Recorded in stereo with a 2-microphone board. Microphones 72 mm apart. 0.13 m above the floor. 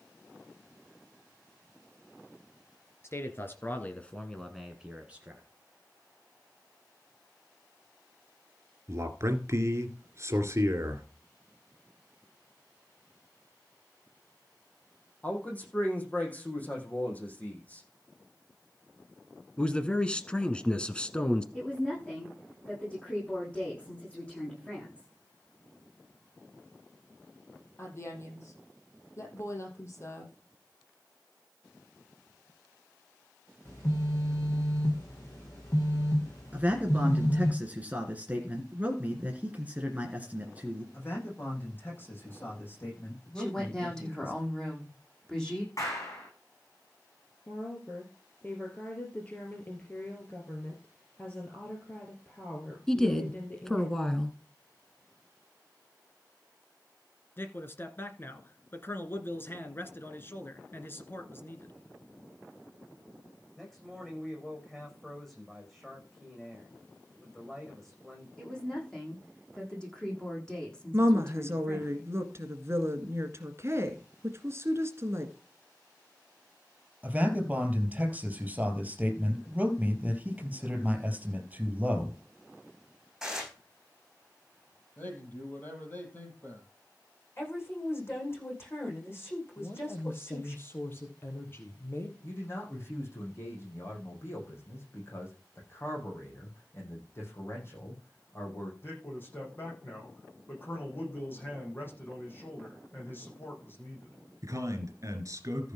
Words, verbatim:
Stated thus broadly, the formula may appear abstract. L'apprenti sorcier. How could springs break through such walls as these? It was the very strangeness of stones. It was nothing that the decree bore date since his return to France. Add the onions. Let boil up and serve. A vagabond in Texas who saw this statement wrote me that he considered my estimate too. A vagabond in Texas who saw this statement. She went down to her own room. Brigitte. Moreover, they regarded the German imperial government as an autocratic power. He did, for a while. Dick would have stepped back now, but Colonel Woodville's hand rested on his shoulder, and his support was needed. Next morning we awoke half frozen by the sharp, keen air, with the light of a splendid... It was nothing that the decree bore date since... Mama has already looked at a villa near Torquay, which will suit us delightfully. A vagabond in Texas who saw this statement wrote me that he considered my estimate too low. They can do whatever they think best. Everything was done to a turn, and the soup was what just what same source of energy, mate? You do not refuse to engage in the automobile business because the carburetor and the differential are worth... Dick would have stepped back now, but Colonel Woodville's hand rested on his shoulder, and his support was needed. The kind and scope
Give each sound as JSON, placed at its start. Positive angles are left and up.
{"t": 3.0, "sound": "a man speaking", "side_deg": 35, "distance_m": 2.5}
{"t": 8.9, "sound": "a man speaking", "side_deg": -40, "distance_m": 1.9}
{"t": 15.2, "sound": "a man speaking", "side_deg": 20, "distance_m": 4.5}
{"t": 19.6, "sound": "a man speaking", "side_deg": 15, "distance_m": 1.1}
{"t": 21.5, "sound": "a woman speaking", "side_deg": 15, "distance_m": 8.5}
{"t": 27.8, "sound": "a woman speaking", "side_deg": 40, "distance_m": 5.0}
{"t": 33.6, "sound": "a phone buzzing", "side_deg": 35, "distance_m": 5.0}
{"t": 36.5, "sound": "a man speaking", "side_deg": -20, "distance_m": 1.9}
{"t": 40.9, "sound": "a man speaking", "side_deg": 30, "distance_m": 7.5}
{"t": 43.4, "sound": "a woman speaking", "side_deg": 10, "distance_m": 6.0}
{"t": 45.8, "sound": "a clap", "side_deg": 50, "distance_m": 5.5}
{"t": 47.5, "sound": "a woman speaking", "side_deg": 20, "distance_m": 2.5}
{"t": 52.9, "sound": "a woman speaking", "side_deg": 5, "distance_m": 1.6}
{"t": 57.4, "sound": "a man speaking", "side_deg": 30, "distance_m": 1.5}
{"t": 63.5, "sound": "a man speaking", "side_deg": 5, "distance_m": 7.5}
{"t": 68.4, "sound": "a woman speaking", "side_deg": 10, "distance_m": 6.5}
{"t": 70.9, "sound": "a woman speaking", "side_deg": -40, "distance_m": 1.7}
{"t": 77.0, "sound": "a man speaking", "side_deg": -20, "distance_m": 3.0}
{"t": 83.2, "sound": "dishes clattering", "side_deg": -5, "distance_m": 4.5}
{"t": 85.0, "sound": "a man speaking", "side_deg": 25, "distance_m": 4.0}
{"t": 87.4, "sound": "a woman speaking", "side_deg": 30, "distance_m": 8.5}
{"t": 89.6, "sound": "a woman speaking", "side_deg": 30, "distance_m": 3.0}
{"t": 92.2, "sound": "a man speaking", "side_deg": 35, "distance_m": 5.0}
{"t": 98.8, "sound": "a man speaking", "side_deg": 30, "distance_m": 6.5}
{"t": 104.4, "sound": "a man speaking", "side_deg": -50, "distance_m": 2.5}